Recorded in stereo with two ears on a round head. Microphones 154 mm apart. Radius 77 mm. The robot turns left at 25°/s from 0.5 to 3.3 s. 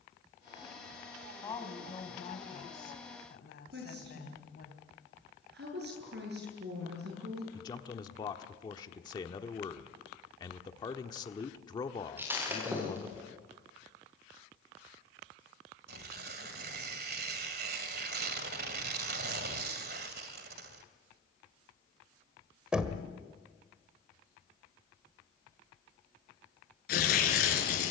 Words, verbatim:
All Question. How was Christ born of the Holy He jumped on his box before she could say another word, and with a parting salute drove off, leaving them on the bed.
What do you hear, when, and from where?
1.4 s a woman speaking: 160° left, 4 m; by 4.7 s 115° left, 4 m
3.7 s a woman speaking: 65° right (ahead or behind), 9 m
7.5 s a man speaking: 25° left (ahead or behind), 1.2 m
12.2 s breaking glass: 15° right (ahead or behind), 7 m
15.9 s tearing paper: 60° right (ahead or behind), 2 m
22.7 s knocking: 5° right (ahead or behind), 1.6 m
26.9 s tearing paper: 60° left (ahead or behind), 6 m